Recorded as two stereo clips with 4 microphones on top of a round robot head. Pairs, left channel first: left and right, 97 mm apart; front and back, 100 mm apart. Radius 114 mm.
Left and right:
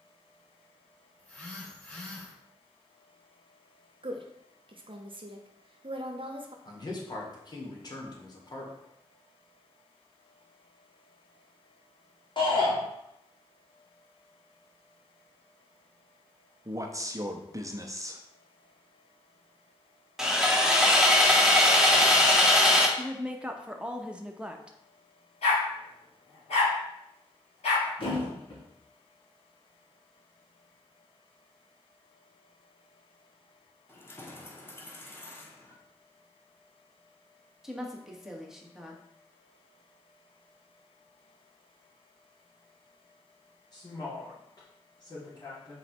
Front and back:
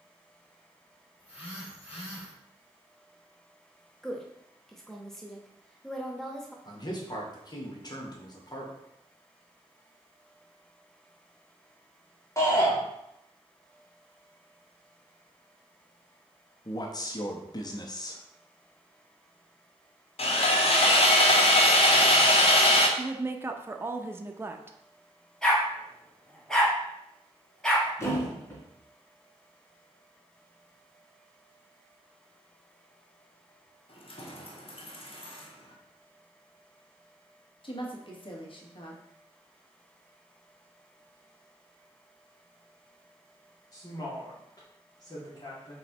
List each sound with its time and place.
1.2 s a phone buzzing: 15° left, 2.5 m
4.0 s a woman speaking: 85° right, 0.8 m
6.7 s a man speaking: 45° left, 2 m
12.4 s a shout: 60° left, 2 m
16.6 s a man speaking: 40° right, 0.7 m
20.2 s sawing: 5° right, 1.2 m
23.0 s a woman speaking: 155° right, 0.7 m
25.4 s a dog barking: 85° left, 3.5 m
28.0 s a thud: 65° left, 2.5 m
33.9 s keys jangling: 25° left, 1.3 m
37.6 s a woman speaking: 5° right, 1.7 m
43.7 s a woman speaking: 50° left, 2.5 m